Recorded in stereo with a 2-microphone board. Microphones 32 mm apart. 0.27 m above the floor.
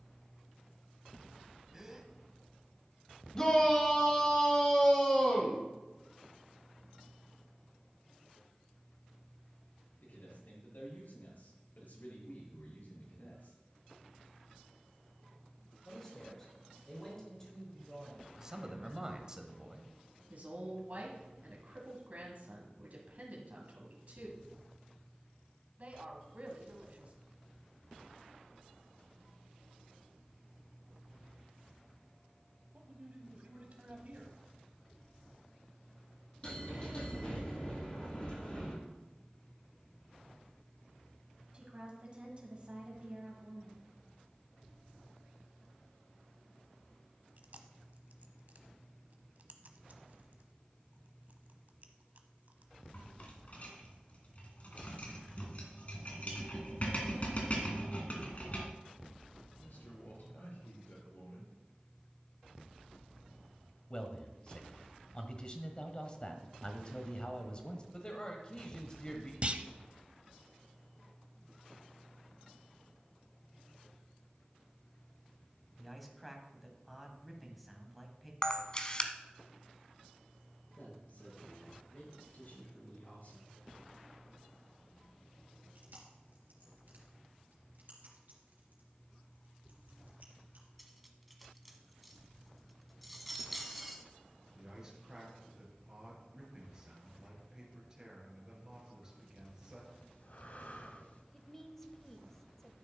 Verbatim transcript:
Gol! The cadets think that they're using us, but it's really we who are using the cadets. Upstairs, they went into the drawing room. Some of them are mine, said the boy. His old wife and a crippled grandson were dependent on Toby, too. They are really delicious. What would you do if you were to turn up here? She crossed the tent to the side of the Arab woman. Well then, said he, on petition if thou dost that, I will tell thee how I was once. But there are occasions, dear be. The ice cracked with an odd ripping sound like paper. Then, said Richard, make a petition for me also. The ice cracked with an odd ripping sound like paper tearing, and the Nautilus began suddenly. It means peace, said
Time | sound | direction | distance
1.7 | a gasp | 15° right (ahead or behind) | 1.1 m
3.4 | a shout | 20° left (ahead or behind) | 1.4 m
10.0 | a man speaking | 65° left (ahead or behind) | 5.5 m
15.8 | a man speaking | 15° left (ahead or behind) | 4 m
18.3 | a man speaking | 20° right (ahead or behind) | 1.3 m
20.3 | a woman speaking | 50° right (ahead or behind) | 1.9 m
25.8 | a woman speaking | 45° right (ahead or behind) | 1.9 m
32.7 | a man speaking | 45° right (ahead or behind) | 1.5 m
36.4 | a bell | 30° left (ahead or behind) | 6 m
41.5 | a woman speaking | 35° right (ahead or behind) | 2.0 m
47.4 | chewing | 55° right (ahead or behind) | 1.0 m
52.9 | a rattle | 45° left (ahead or behind) | 2.5 m
59.6 | a man speaking | 70° left (ahead or behind) | 4 m
63.9 | a man speaking | 30° left (ahead or behind) | 1.2 m
67.9 | a man speaking | 30° left (ahead or behind) | 1.1 m
69.4 | a clunk | 40° right (ahead or behind) | 0.6 m
75.8 | a man speaking | centre (ahead or behind) | 1.9 m
78.4 | a camera shutter | 25° left (ahead or behind) | 1.0 m
80.8 | a man speaking | 55° left (ahead or behind) | 5 m
85.8 | chewing | 60° right (ahead or behind) | 3 m
90.8 | cutlery clinking | centre (ahead or behind) | 1.0 m
94.5 | a man speaking | 15° right (ahead or behind) | 4 m
100.0 | breathing | 50° left (ahead or behind) | 0.9 m
101.3 | a woman speaking | 10° left (ahead or behind) | 0.9 m